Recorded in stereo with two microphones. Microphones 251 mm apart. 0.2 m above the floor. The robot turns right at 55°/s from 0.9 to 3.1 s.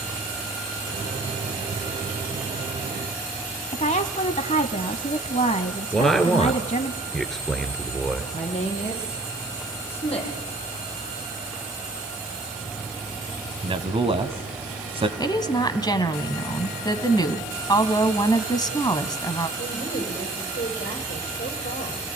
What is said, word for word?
If I ask one of the highbrows, he looked wise. What I want, he explained to the boy. My name is Smith. Nevertheless, such it is not generally known that the newt, although one of the smallest of our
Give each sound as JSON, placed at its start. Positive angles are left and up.
{"t": 3.7, "sound": "a woman speaking", "side_deg": 30, "distance_m": 1.1}
{"t": 5.9, "sound": "a man speaking", "side_deg": 0, "distance_m": 2.5}
{"t": 8.3, "sound": "a woman speaking", "side_deg": 25, "distance_m": 7.0}
{"t": 13.6, "sound": "a man speaking", "side_deg": -20, "distance_m": 1.5}
{"t": 15.2, "sound": "a woman speaking", "side_deg": 15, "distance_m": 1.5}
{"t": 19.6, "sound": "a woman speaking", "side_deg": 35, "distance_m": 7.5}